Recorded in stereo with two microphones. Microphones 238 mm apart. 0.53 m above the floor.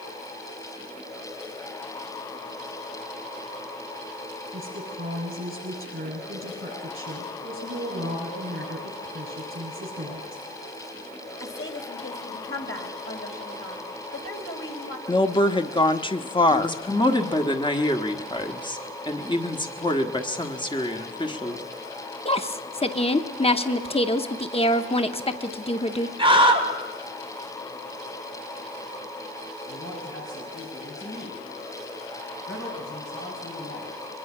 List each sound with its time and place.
4.5 s a woman speaking: 60° right (ahead or behind), 7.5 m
11.4 s a woman speaking: 70° left (ahead or behind), 3 m
15.1 s a woman speaking: 20° left (ahead or behind), 0.7 m
16.5 s a woman speaking: 20° left (ahead or behind), 1.2 m
22.2 s a woman speaking: 25° left (ahead or behind), 0.8 m
26.2 s a scream: 25° right (ahead or behind), 2.0 m
29.7 s a man speaking: 60° left (ahead or behind), 4.5 m